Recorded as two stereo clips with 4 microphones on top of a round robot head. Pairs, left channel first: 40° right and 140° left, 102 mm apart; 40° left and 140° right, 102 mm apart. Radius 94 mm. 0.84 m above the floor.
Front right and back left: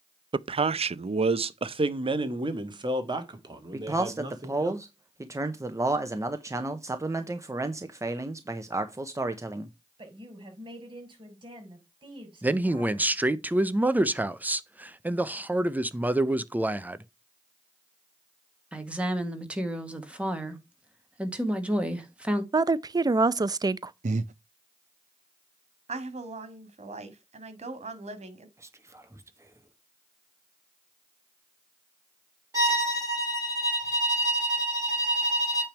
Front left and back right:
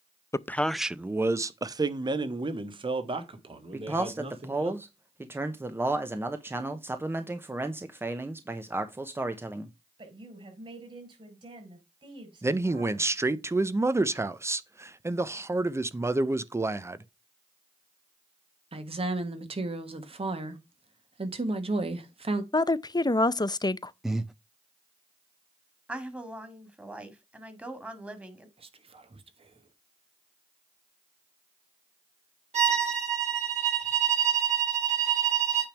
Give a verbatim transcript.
The passion was a thing men and women fell back upon when they had Repulsed at the nothing else. polls, he turned to the law as another channel, supplementing forensic failings by his artful storytelling. But you have made it into a den of thieves Then and he went murderers. straight to his mother's house, and the heart of his mother was glad. I examined the materials of the fire, and to my joy found Father Peter also stayed. qu- I have a longing for life, and I go on living in Mystery follows the food.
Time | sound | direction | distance
0.3 | a man speaking | 105° left | 0.5 m
3.7 | a man speaking | 170° left | 1.0 m
10.0 | a woman speaking | straight behind | 6 m
12.4 | a man speaking | 165° right | 0.8 m
18.7 | a woman speaking | 145° right | 1.8 m
22.5 | a woman speaking | 90° left | 0.6 m
24.0 | breathing | 135° left | 0.5 m
25.9 | a woman speaking | 145° left | 1.9 m
28.6 | whispering | 160° right | 1.5 m
32.5 | a violin | 160° right | 5.5 m